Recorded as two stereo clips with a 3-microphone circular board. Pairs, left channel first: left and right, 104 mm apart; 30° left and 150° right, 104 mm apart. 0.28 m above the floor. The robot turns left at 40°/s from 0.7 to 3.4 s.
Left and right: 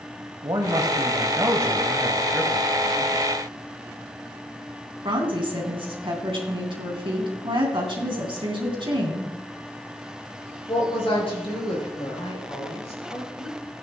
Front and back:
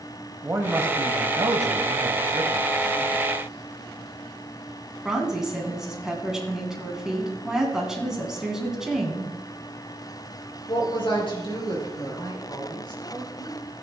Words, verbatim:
One must be intelligent to know the difference. "Phronsie," said Missus Peppers, pointing to her feet, "why, I thought she was upstairs with Jane." "What was I to do with her?" I always thought.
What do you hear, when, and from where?
0.4 s a man speaking: 95° right, 1.2 m; by 3.1 s 165° left, 1.2 m
5.0 s a woman speaking: 65° right, 3 m
10.7 s a woman speaking: 60° left, 4 m
12.2 s a woman speaking: 75° left, 5 m